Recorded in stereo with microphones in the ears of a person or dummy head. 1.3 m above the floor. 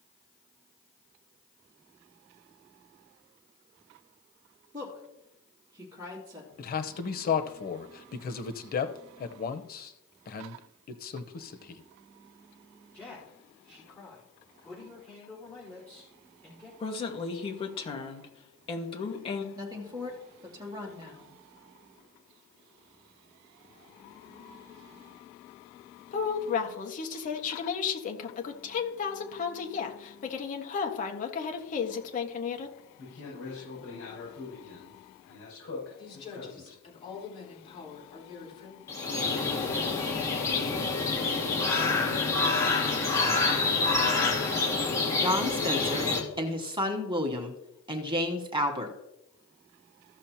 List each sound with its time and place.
4.7 s a woman speaking: 20° right (ahead or behind), 2.5 m
6.6 s a man speaking: 45° left (ahead or behind), 0.9 m
12.9 s a man speaking: 10° left (ahead or behind), 3.5 m
16.8 s a woman speaking: 25° left (ahead or behind), 1.5 m
19.6 s a woman speaking: 20° right (ahead or behind), 2 m
26.1 s a woman speaking: 40° left (ahead or behind), 1.5 m
33.0 s a man speaking: 65° left (ahead or behind), 6 m
36.0 s a woman speaking: 25° left (ahead or behind), 3.5 m
38.9 s a bird: 15° left (ahead or behind), 2.5 m
45.2 s a woman speaking: 25° right (ahead or behind), 1.1 m